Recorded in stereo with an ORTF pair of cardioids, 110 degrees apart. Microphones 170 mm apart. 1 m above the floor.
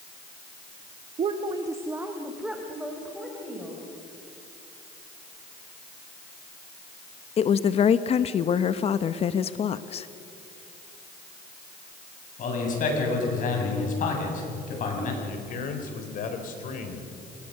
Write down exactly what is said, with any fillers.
We're going to slide in the brook below the cornfield. It was the very country where her father fed his flocks. While the inspector was examining his pockets to find the message, the appearance was that of string.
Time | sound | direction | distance
1.2 | a woman speaking | 40° right | 1.1 m
7.4 | a woman speaking | 40° left | 0.9 m
12.4 | a man speaking | 55° left | 7.5 m
15.2 | a man speaking | 55° left | 4 m